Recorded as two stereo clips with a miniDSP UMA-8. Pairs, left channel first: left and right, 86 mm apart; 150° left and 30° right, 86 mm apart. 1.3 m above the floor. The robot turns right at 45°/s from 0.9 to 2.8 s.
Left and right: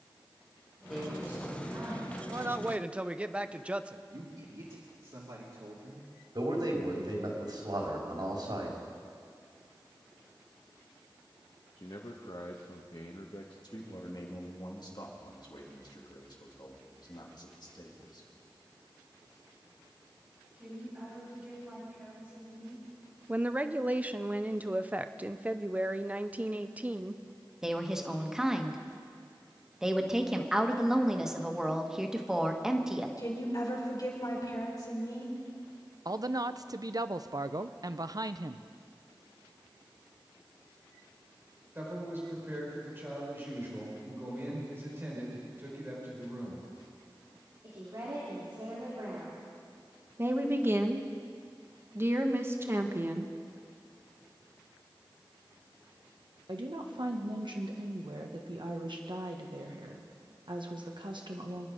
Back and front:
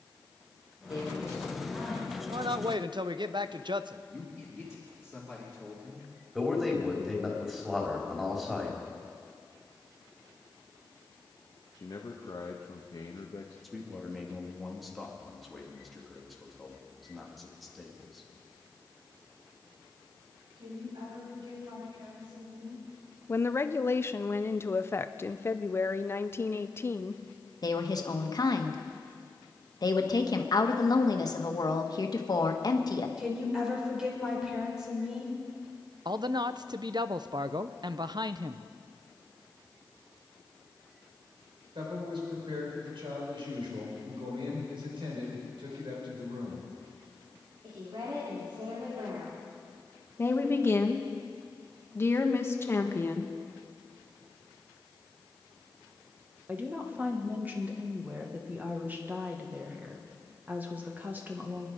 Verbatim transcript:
So why not wait until we get back to Judson? You idiot. Somebody told me. Go where they would, they met with slaughter on all sides. She never cried from pain or vexed. Sweetwater made only one stop on his way to Mister Curtis' hotel. It was not as if the state was. Did you ever leave on campus with me? When the regulation went into effect in February nineteen eighteen, they were his own kind. They would take him out of the loneliness of a world heretofore empty. Did you ever forget my parents and me? All the knots to be double, Spargo, and behind him. Evan was prepared for the child as usual. You go in as intended, took you up to the room. If you read it, it's Sarah Brown. May we begin? Dear Miss Champion, I do not find mentioned anywhere that the Irish died there, as was the custom along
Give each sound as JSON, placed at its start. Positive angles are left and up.
{"t": 0.9, "sound": "a woman speaking", "azimuth_deg": -175, "distance_m": 4.5}
{"t": 2.3, "sound": "a man speaking", "azimuth_deg": -35, "distance_m": 0.6}
{"t": 4.1, "sound": "a man speaking", "azimuth_deg": -110, "distance_m": 2.5}
{"t": 6.3, "sound": "a man speaking", "azimuth_deg": -115, "distance_m": 4.0}
{"t": 11.8, "sound": "a man speaking", "azimuth_deg": 110, "distance_m": 1.2}
{"t": 13.6, "sound": "a man speaking", "azimuth_deg": 60, "distance_m": 2.5}
{"t": 20.5, "sound": "a woman speaking", "azimuth_deg": -15, "distance_m": 7.5}
{"t": 23.3, "sound": "a woman speaking", "azimuth_deg": -160, "distance_m": 0.6}
{"t": 27.6, "sound": "a woman speaking", "azimuth_deg": -175, "distance_m": 1.4}
{"t": 33.2, "sound": "a woman speaking", "azimuth_deg": 50, "distance_m": 4.0}
{"t": 36.0, "sound": "a man speaking", "azimuth_deg": -50, "distance_m": 0.6}
{"t": 41.8, "sound": "a man speaking", "azimuth_deg": -25, "distance_m": 5.0}
{"t": 47.6, "sound": "a woman speaking", "azimuth_deg": -50, "distance_m": 3.5}
{"t": 50.2, "sound": "a woman speaking", "azimuth_deg": -150, "distance_m": 1.3}
{"t": 56.5, "sound": "a woman speaking", "azimuth_deg": -95, "distance_m": 1.4}